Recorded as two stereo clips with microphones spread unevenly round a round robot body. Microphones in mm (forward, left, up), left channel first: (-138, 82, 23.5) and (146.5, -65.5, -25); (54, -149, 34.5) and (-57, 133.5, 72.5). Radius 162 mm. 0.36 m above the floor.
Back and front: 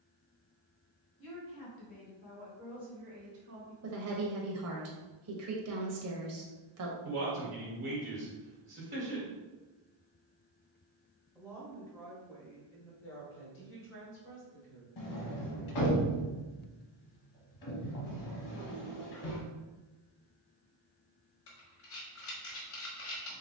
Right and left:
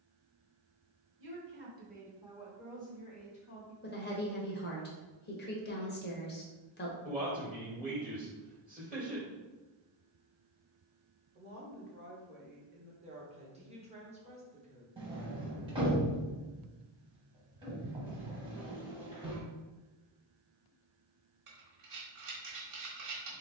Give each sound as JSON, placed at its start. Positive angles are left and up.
{"t": 1.2, "sound": "a woman speaking", "azimuth_deg": 160, "distance_m": 1.9}
{"t": 3.8, "sound": "a woman speaking", "azimuth_deg": -30, "distance_m": 1.2}
{"t": 7.0, "sound": "a man speaking", "azimuth_deg": 20, "distance_m": 2.0}
{"t": 11.3, "sound": "a woman speaking", "azimuth_deg": 60, "distance_m": 1.4}
{"t": 13.0, "sound": "a woman speaking", "azimuth_deg": 170, "distance_m": 1.4}
{"t": 15.0, "sound": "a sliding door", "azimuth_deg": -170, "distance_m": 1.2}
{"t": 21.5, "sound": "breathing", "azimuth_deg": 140, "distance_m": 1.8}